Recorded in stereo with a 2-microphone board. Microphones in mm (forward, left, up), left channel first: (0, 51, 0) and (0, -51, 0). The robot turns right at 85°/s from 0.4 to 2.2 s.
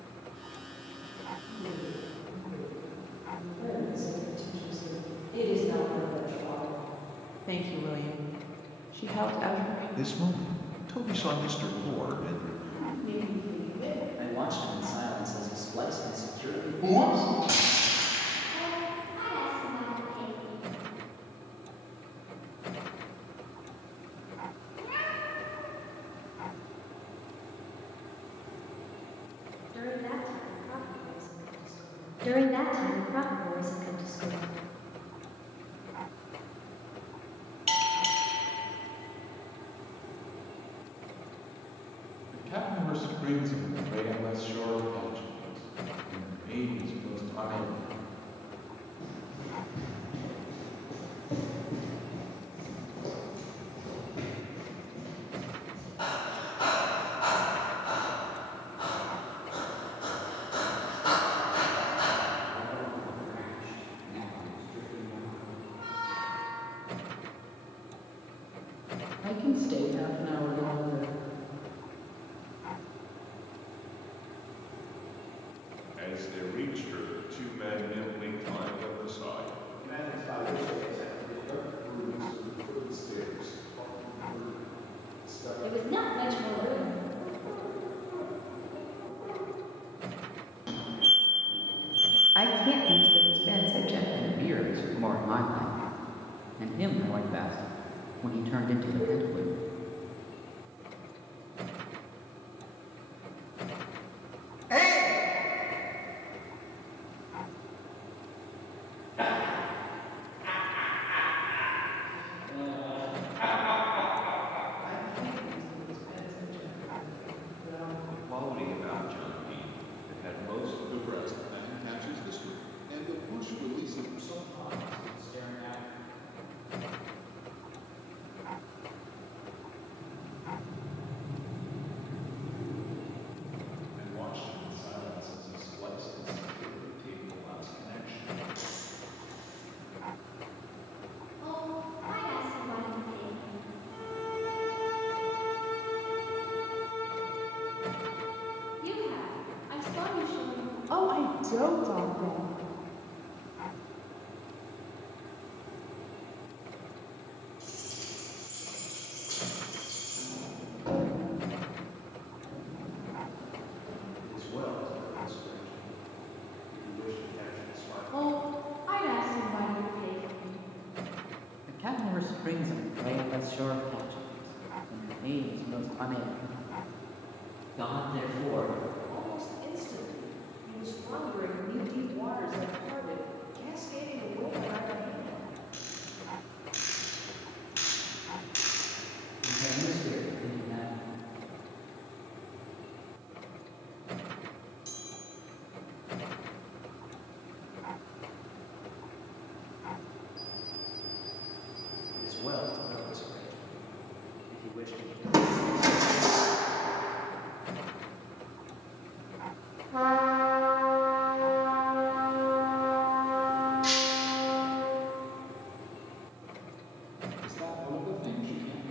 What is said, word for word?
Let me say to the teachers here, it is not my brother's fault. Thank you, William. She held out her hand. This moment, Toby saw Mister Ford and... I watched him in silence as he spliced and securely... Whoops! I'd ask him about the picnic. During that time, the Crocker boys had come to school. During that time, the Crocker boys had come to school. Captain were springs of the great and west shore of Belgium, and their babies close to Ireland. I can stay half an hour longer. As they reached her, the two men nimbly climbed up the side. Commanding Spider says that the dark rooms to the foot of the stairs. There was not much more room. I can't use the fence, I checked. And beer is more in my line. And him I like best, when he turned into the pentaloon. Don't talk then. As well as our inspiration. If you wish to capture the smart. Oh, I'd ask him why you pay for me. The captain never springs on the great and west shore of Belgium, and her name is most unable. God, therefore, almost instantly. He was floundering in the deep waters that parted, cascading away on either hand. He had no spirit, didn't that? It is well to know this arrangement, if you wish to keep it.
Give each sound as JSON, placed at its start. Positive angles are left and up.
{"t": 1.5, "sound": "a woman speaking", "azimuth_deg": -100, "distance_m": 1.6}
{"t": 3.6, "sound": "a woman speaking", "side_deg": 45, "distance_m": 1.5}
{"t": 7.5, "sound": "a woman speaking", "side_deg": 25, "distance_m": 0.6}
{"t": 10.0, "sound": "a man speaking", "side_deg": 5, "distance_m": 0.5}
{"t": 12.6, "sound": "a woman speaking", "side_deg": 70, "distance_m": 1.4}
{"t": 14.2, "sound": "a man speaking", "side_deg": -35, "distance_m": 1.1}
{"t": 16.8, "sound": "breaking glass", "side_deg": -30, "distance_m": 1.1}
{"t": 18.5, "sound": "a woman speaking", "side_deg": 40, "distance_m": 1.9}
{"t": 24.8, "sound": "a cat meowing", "side_deg": 60, "distance_m": 0.6}
{"t": 29.7, "sound": "a woman speaking", "side_deg": 20, "distance_m": 1.0}
{"t": 32.2, "sound": "a woman speaking", "side_deg": 10, "distance_m": 0.6}
{"t": 37.7, "sound": "a bell", "side_deg": -80, "distance_m": 0.7}
{"t": 42.3, "sound": "a man speaking", "side_deg": 5, "distance_m": 1.1}
{"t": 49.0, "sound": "running footsteps", "side_deg": 55, "distance_m": 1.8}
{"t": 56.0, "sound": "breathing", "side_deg": 50, "distance_m": 0.9}
{"t": 62.5, "sound": "a man speaking", "side_deg": -25, "distance_m": 2.0}
{"t": 65.6, "sound": "a squeak", "side_deg": -50, "distance_m": 1.1}
{"t": 69.2, "sound": "a woman speaking", "side_deg": -15, "distance_m": 0.9}
{"t": 76.0, "sound": "a man speaking", "side_deg": 5, "distance_m": 0.9}
{"t": 79.8, "sound": "a man speaking", "side_deg": 10, "distance_m": 2.0}
{"t": 81.5, "sound": "a man speaking", "side_deg": 50, "distance_m": 2.0}
{"t": 85.6, "sound": "a woman speaking", "side_deg": -50, "distance_m": 1.0}
{"t": 87.1, "sound": "a squeak", "side_deg": 20, "distance_m": 1.2}
{"t": 90.7, "sound": "a fire alarm", "side_deg": -5, "distance_m": 1.5}
{"t": 92.3, "sound": "a woman speaking", "side_deg": 15, "distance_m": 0.5}
{"t": 94.1, "sound": "a man speaking", "side_deg": -15, "distance_m": 0.6}
{"t": 99.0, "sound": "dishes clattering", "side_deg": -55, "distance_m": 1.2}
{"t": 104.7, "sound": "a shout", "side_deg": 20, "distance_m": 1.1}
{"t": 109.2, "sound": "laughter", "side_deg": 20, "distance_m": 1.0}
{"t": 114.8, "sound": "a woman speaking", "side_deg": 45, "distance_m": 1.6}
{"t": 118.1, "sound": "a man speaking", "side_deg": -10, "distance_m": 0.8}
{"t": 120.9, "sound": "a man speaking", "side_deg": -45, "distance_m": 0.7}
{"t": 124.1, "sound": "a man speaking", "side_deg": 60, "distance_m": 2.0}
{"t": 130.0, "sound": "breathing", "side_deg": 25, "distance_m": 0.7}
{"t": 133.9, "sound": "a man speaking", "side_deg": 15, "distance_m": 1.3}
{"t": 138.6, "sound": "a dropped coin", "side_deg": 25, "distance_m": 1.2}
{"t": 141.4, "sound": "a woman speaking", "side_deg": 30, "distance_m": 1.4}
{"t": 143.9, "sound": "a violin", "side_deg": 25, "distance_m": 0.7}
{"t": 148.8, "sound": "a woman speaking", "side_deg": 25, "distance_m": 0.9}
{"t": 150.9, "sound": "a woman speaking", "side_deg": -25, "distance_m": 0.5}
{"t": 157.6, "sound": "keys jangling", "side_deg": 35, "distance_m": 1.8}
{"t": 160.2, "sound": "a sliding door", "side_deg": -40, "distance_m": 0.9}
{"t": 164.2, "sound": "a man speaking", "side_deg": 40, "distance_m": 0.7}
{"t": 168.1, "sound": "a woman speaking", "side_deg": 30, "distance_m": 0.7}
{"t": 171.7, "sound": "a man speaking", "side_deg": -20, "distance_m": 0.5}
{"t": 177.8, "sound": "a man speaking", "side_deg": 5, "distance_m": 0.9}
{"t": 179.1, "sound": "a woman speaking", "side_deg": -40, "distance_m": 0.9}
{"t": 185.7, "sound": "a rattle", "side_deg": 20, "distance_m": 0.6}
{"t": 189.4, "sound": "a man speaking", "side_deg": -35, "distance_m": 1.7}
{"t": 194.9, "sound": "a chime", "side_deg": 40, "distance_m": 1.0}
{"t": 200.4, "sound": "an alarm clock", "side_deg": -5, "distance_m": 1.1}
{"t": 202.2, "sound": "a man speaking", "side_deg": 35, "distance_m": 0.8}
{"t": 205.2, "sound": "crushing", "side_deg": -35, "distance_m": 0.6}
{"t": 209.9, "sound": "a trumpet", "side_deg": -30, "distance_m": 1.1}
{"t": 213.8, "sound": "breaking glass", "side_deg": 0, "distance_m": 0.7}
{"t": 217.4, "sound": "a man speaking", "side_deg": -40, "distance_m": 0.9}